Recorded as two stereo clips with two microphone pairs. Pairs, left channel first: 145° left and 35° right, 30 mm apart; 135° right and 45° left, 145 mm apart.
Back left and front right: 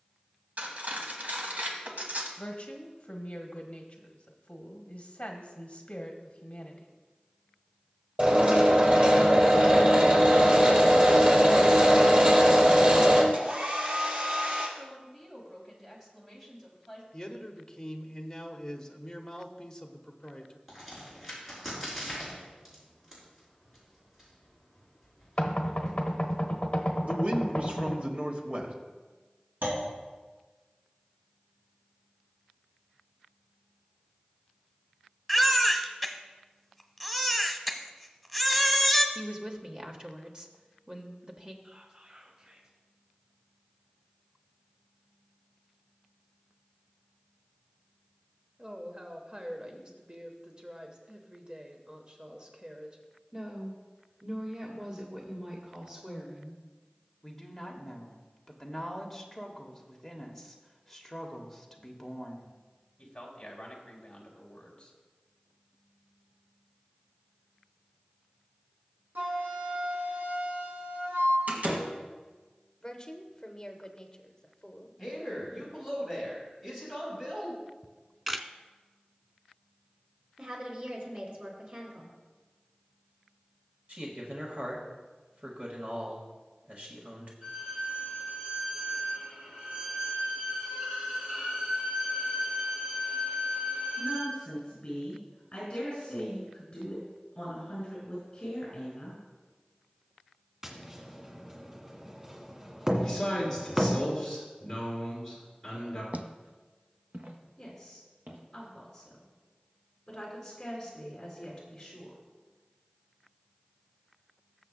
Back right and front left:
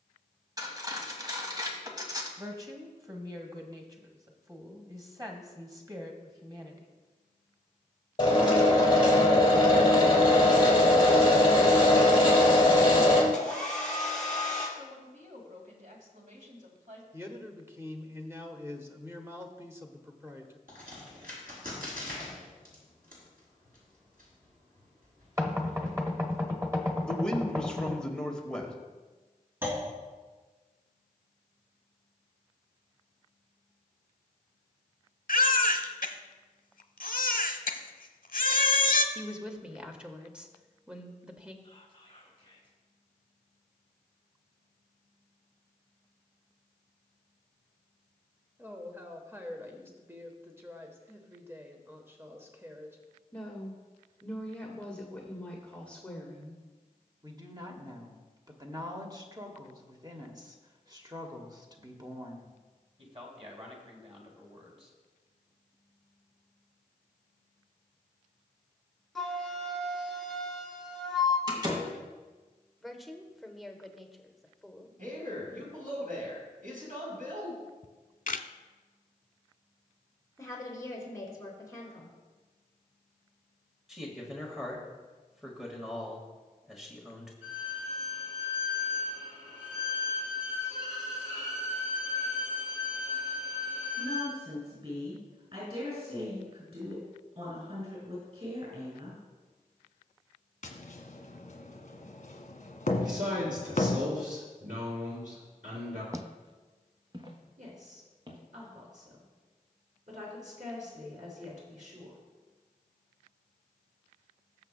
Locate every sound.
0.6 s cutlery clinking: 20° right, 1.4 m
2.4 s a woman speaking: 105° left, 1.5 m
8.2 s a drill: 80° right, 3.5 m
13.3 s a hair dryer: 55° right, 4.5 m
14.8 s a woman speaking: 45° left, 2.5 m
17.1 s a man speaking: 90° left, 0.9 m
20.7 s a crack: 50° left, 4.5 m
25.4 s knocking: 105° left, 1.2 m
27.0 s a man speaking: 55° right, 1.5 m
29.6 s a clunk: 30° right, 3.5 m
35.3 s a baby crying: 125° right, 0.7 m
39.1 s a woman speaking: 30° right, 1.0 m
41.6 s whispering: 85° right, 4.5 m
48.6 s a woman speaking: 20° right, 0.9 m
53.3 s a woman speaking: 70° right, 1.2 m
57.2 s a woman speaking: 65° left, 1.2 m
63.0 s a man speaking: 85° left, 2.5 m
69.2 s a flute: 50° right, 1.5 m
71.5 s a door slam: 15° right, 2.0 m
72.8 s a woman speaking: 135° left, 0.9 m
75.0 s a man speaking: 40° left, 4.5 m
77.8 s a camera shutter: 120° right, 0.5 m
80.4 s a woman speaking: 70° right, 3.5 m
83.9 s a man speaking: 45° right, 1.4 m
87.4 s a violin: 20° left, 4 m
94.0 s a woman speaking: 90° left, 5 m
100.6 s tapping: 110° right, 1.6 m
103.0 s a man speaking: 65° left, 4.5 m
106.1 s footsteps: 20° right, 0.6 m; by 108.4 s 10° right, 3 m
107.6 s a woman speaking: 65° left, 4 m